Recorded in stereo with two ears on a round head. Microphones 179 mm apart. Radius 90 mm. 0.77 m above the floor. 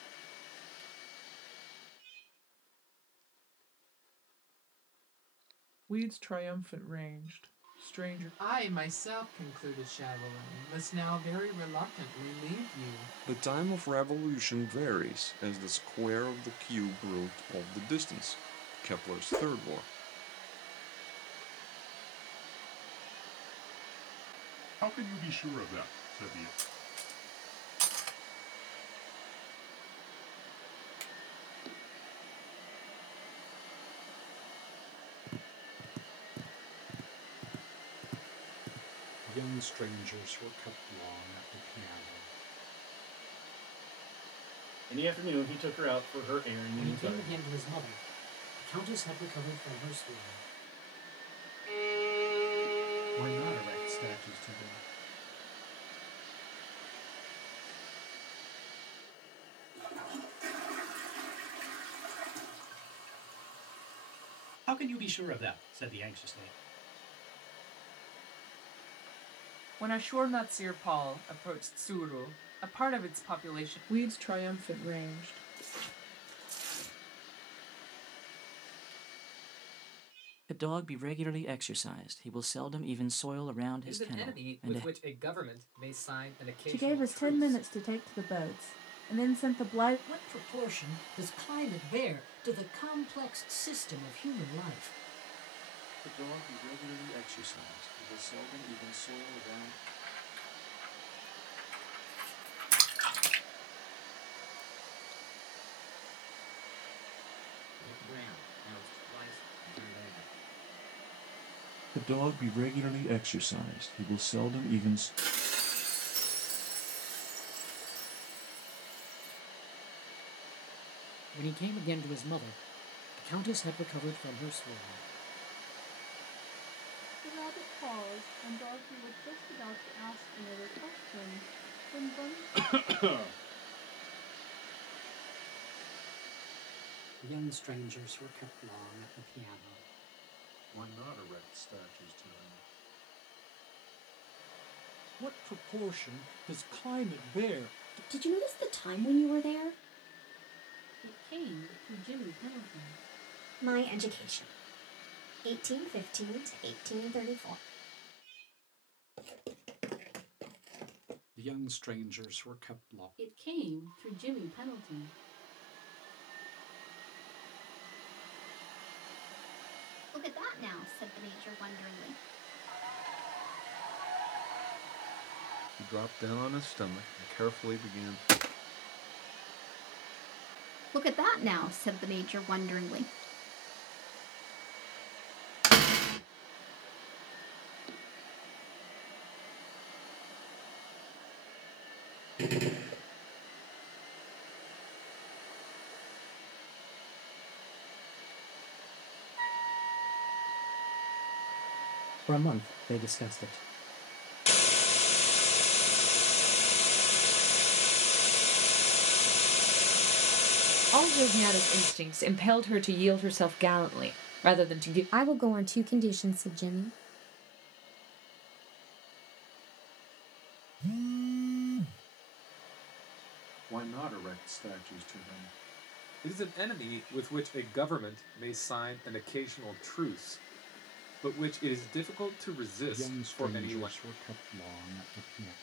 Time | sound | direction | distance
5.9 | a woman speaking | 5° right (ahead or behind) | 0.9 m
8.4 | a woman speaking | 75° right (ahead or behind) | 2 m
13.3 | a man speaking | 45° right (ahead or behind) | 0.7 m
19.3 | a whoosh | 15° left (ahead or behind) | 0.6 m
24.8 | a man speaking | 60° right (ahead or behind) | 4.5 m
26.6 | cutlery clinking | 80° right | 1.3 m
31.0 | a finger snap | 30° right (ahead or behind) | 1.7 m
35.3 | tapping | 70° right (ahead or behind) | 0.5 m
39.3 | a man speaking | 75° right (ahead or behind) | 3 m
44.9 | a man speaking | 25° right (ahead or behind) | 1.5 m
46.8 | a man speaking | 70° right (ahead or behind) | 3 m
51.7 | a violin | 35° right (ahead or behind) | 1.4 m
53.2 | a man speaking | 75° right (ahead or behind) | 3 m
59.8 | a toilet flushing | 70° right (ahead or behind) | 2 m
64.7 | a man speaking | 45° right (ahead or behind) | 1.8 m
69.8 | a woman speaking | 5° right (ahead or behind) | 1.6 m
73.9 | a woman speaking | 30° right (ahead or behind) | 1.3 m
75.6 | tearing paper | 20° right (ahead or behind) | 1.3 m
80.5 | a man speaking | centre (ahead or behind) | 0.5 m
83.9 | a man speaking | 75° right (ahead or behind) | 3.5 m
86.7 | a woman speaking | 15° left (ahead or behind) | 0.9 m
90.1 | a man speaking | 50° right (ahead or behind) | 3 m
96.0 | a man speaking | 80° right | 4 m
99.9 | keys jangling | 85° right | 3.5 m
102.7 | a splash | 45° right (ahead or behind) | 1.9 m
107.8 | a man speaking | 65° right (ahead or behind) | 3 m
112.0 | a man speaking | 40° right (ahead or behind) | 0.7 m
115.2 | dishes clattering | 75° right (ahead or behind) | 2.5 m
121.3 | a man speaking | 50° left (ahead or behind) | 0.6 m
127.2 | a woman speaking | 15° left (ahead or behind) | 1.0 m
132.5 | a cough | 25° right (ahead or behind) | 1.1 m
137.2 | a man speaking | 60° right (ahead or behind) | 2 m
140.7 | a man speaking | 75° right (ahead or behind) | 3.5 m
145.2 | a man speaking | 30° right (ahead or behind) | 1.0 m
148.1 | a woman speaking | 25° left (ahead or behind) | 1.2 m
151.0 | a woman speaking | 70° right (ahead or behind) | 1.2 m
153.6 | a woman speaking | 80° right | 2 m
159.2 | footsteps | 30° right (ahead or behind) | 1.5 m
161.4 | a man speaking | 70° right (ahead or behind) | 1.6 m
163.2 | a woman speaking | 70° right (ahead or behind) | 2.5 m
170.1 | a woman speaking | 85° right | 3.5 m
172.7 | a bird | 70° right (ahead or behind) | 1.5 m
175.8 | a man speaking | 60° right (ahead or behind) | 0.7 m
178.3 | a gunshot | 45° right (ahead or behind) | 0.6 m
180.9 | a woman speaking | 45° right (ahead or behind) | 1.2 m
185.6 | a door slam | 70° right (ahead or behind) | 1.6 m
192.4 | a gunshot | 65° right (ahead or behind) | 2.5 m
199.4 | a flute | 75° right (ahead or behind) | 3 m
202.3 | a man speaking | 35° left (ahead or behind) | 0.6 m
204.5 | a hiss | 30° left (ahead or behind) | 0.6 m
210.9 | a woman speaking | 35° right (ahead or behind) | 0.9 m
215.1 | a woman speaking | 15° right (ahead or behind) | 0.6 m
220.8 | a phone buzzing | 55° right (ahead or behind) | 4.5 m
223.7 | a man speaking | 5° right (ahead or behind) | 1.4 m
226.2 | a man speaking | 20° left (ahead or behind) | 0.9 m
232.9 | a man speaking | 5° right (ahead or behind) | 0.5 m